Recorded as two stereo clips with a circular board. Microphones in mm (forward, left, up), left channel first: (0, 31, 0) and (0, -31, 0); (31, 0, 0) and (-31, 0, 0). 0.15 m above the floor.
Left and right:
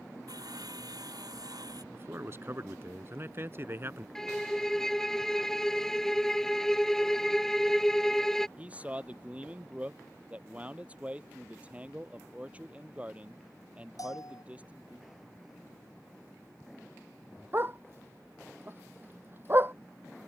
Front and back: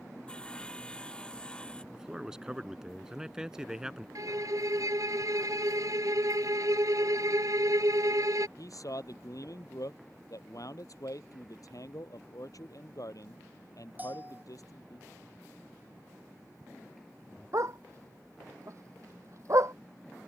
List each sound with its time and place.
0.3 s sawing: 75° right
1.9 s a man speaking: 105° right
4.2 s a violin: 175° left
8.6 s a man speaking: 20° right
14.0 s a bell: 120° left
17.5 s a dog barking: 145° right